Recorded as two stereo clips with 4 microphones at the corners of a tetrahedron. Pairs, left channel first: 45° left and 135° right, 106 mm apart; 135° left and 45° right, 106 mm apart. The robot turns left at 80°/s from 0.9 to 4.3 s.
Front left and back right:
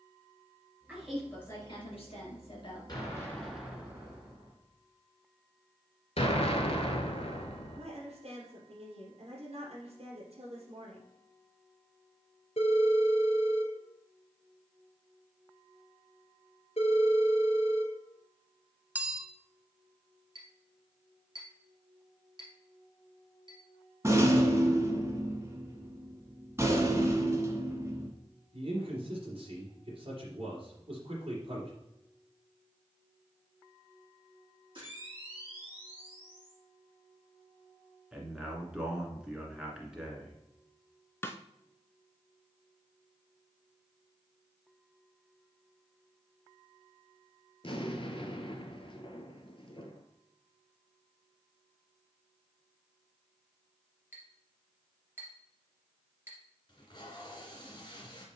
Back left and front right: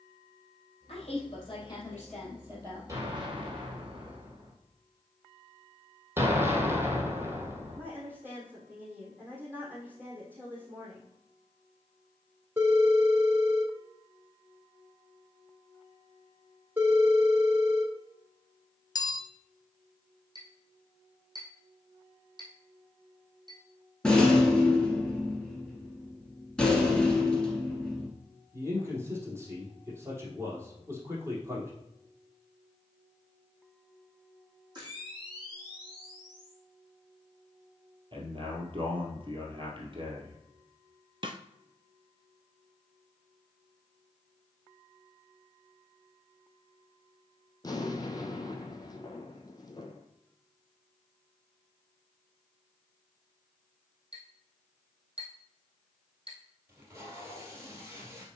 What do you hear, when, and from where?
0.9 s a woman speaking: 150° left, 3 m; by 2.8 s straight ahead, 3 m
2.9 s an explosion: 10° left, 2.5 m; by 4.5 s 105° right, 2.5 m
6.2 s an explosion: 25° left, 1.0 m
7.8 s a woman speaking: 115° right, 2.5 m
12.6 s a phone ringing: 25° left, 1.9 m
18.9 s a bell: 155° left, 0.7 m
20.4 s a clink: 90° right, 2 m
24.0 s a rattle: 155° right, 1.4 m
28.5 s a man speaking: 110° right, 3 m
34.8 s a camera shutter: 95° right, 3.5 m
38.1 s a man speaking: 55° right, 2.0 m
41.2 s a snare drum: 20° right, 0.6 m
47.6 s an explosion: 80° left, 0.9 m
54.1 s a clink: 70° right, 2.5 m
56.7 s tape being pulled: 15° left, 2 m